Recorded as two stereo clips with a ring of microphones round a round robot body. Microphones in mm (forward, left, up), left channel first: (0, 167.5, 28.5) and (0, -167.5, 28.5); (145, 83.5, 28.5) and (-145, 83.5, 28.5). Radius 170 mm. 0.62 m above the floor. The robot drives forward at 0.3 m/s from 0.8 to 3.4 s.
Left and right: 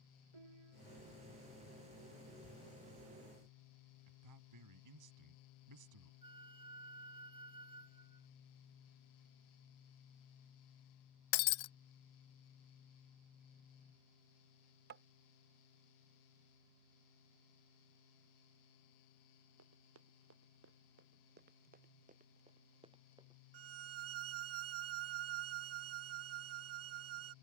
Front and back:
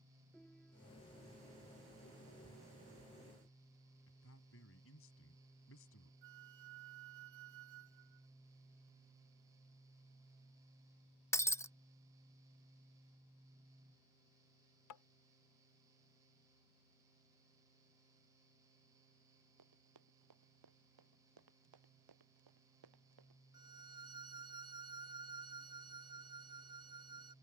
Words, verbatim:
At that very instant, Mister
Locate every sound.
0.3 s a piano: 90° right
4.1 s a man speaking: 55° right
6.2 s a flute: 160° right
11.3 s breaking glass: 80° left
14.9 s tapping: 30° right
19.6 s running footsteps: 135° right; by 23.4 s 170° right
23.5 s a violin: 100° right